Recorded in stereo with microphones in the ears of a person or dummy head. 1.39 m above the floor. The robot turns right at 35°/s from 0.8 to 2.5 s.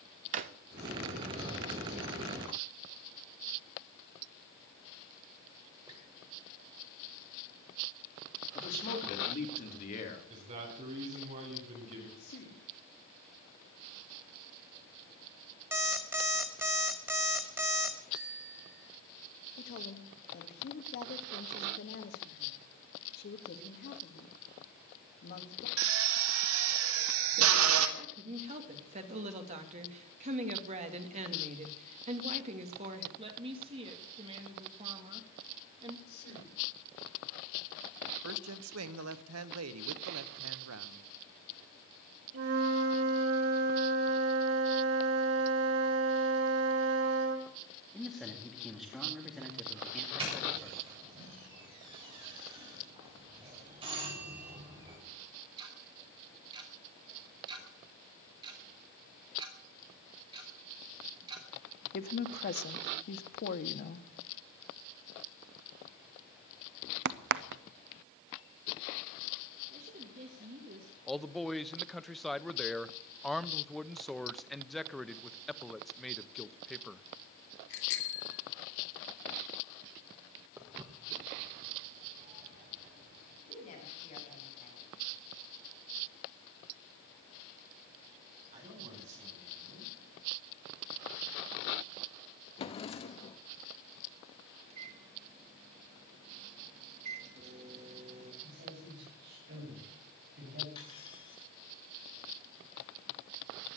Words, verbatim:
The smoke that leaped into the air. Is that the reason why you've been given C? I told him that if he would gather Princess bananas for her, she would give him half of them. Months later. Couldn't help it, said the little doctor, coming up red and animated, and wiping his forehead. Let me see it, demanded the farmer. And see. First gent swing the left-hand lady with the left hand round. In the Senate, he became a strong representative of the anti-slavery party. Give him a present. He's poor, you know. All the boys in the countryside were there, armed with wooden swords and decorated with epaulets made of gilt paper. I don't want to see him. He says he's struggling to get.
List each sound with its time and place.
0.3 s a drawer: 40° right (ahead or behind), 0.6 m
5.9 s a squeak: 20° right (ahead or behind), 2 m
8.6 s a man speaking: 45° left (ahead or behind), 3 m
10.3 s a man speaking: 40° right (ahead or behind), 9 m
12.2 s a man speaking: 80° left, 3.5 m
15.7 s an alarm clock: 10° right (ahead or behind), 1.4 m
18.1 s a bell: 5° right (ahead or behind), 7.5 m
19.6 s a woman speaking: 55° left (ahead or behind), 2.0 m
25.8 s a drill: 80° right, 1.7 m
28.0 s a woman speaking: 40° right (ahead or behind), 2 m
33.2 s a woman speaking: 30° right (ahead or behind), 2.5 m
36.1 s a man speaking: 90° left, 5 m
38.2 s a woman speaking: 85° right, 1.0 m
42.3 s a flute: 75° right (ahead or behind), 2.5 m
47.9 s a man speaking: centre (ahead or behind), 2 m
50.2 s a doorbell: 30° right (ahead or behind), 8 m
55.6 s ticking: 25° right (ahead or behind), 2.5 m
61.9 s a woman speaking: 50° left (ahead or behind), 1.2 m
67.0 s a crack: 65° right (ahead or behind), 0.7 m
69.7 s a woman speaking: 45° right (ahead or behind), 2 m
71.1 s a man speaking: centre (ahead or behind), 0.6 m
77.7 s a bicycle bell: 65° left (ahead or behind), 3 m
80.6 s footsteps: 15° right (ahead or behind), 2 m; by 83.3 s 55° right (ahead or behind), 5.5 m
83.4 s a woman speaking: 40° left (ahead or behind), 8.5 m
88.5 s a man speaking: 40° right (ahead or behind), 8 m
92.6 s a drawer: 35° left (ahead or behind), 0.9 m
94.7 s a microwave: 35° right (ahead or behind), 1.8 m
98.4 s a man speaking: 55° right (ahead or behind), 8 m
100.8 s cutlery clinking: 25° left (ahead or behind), 5.5 m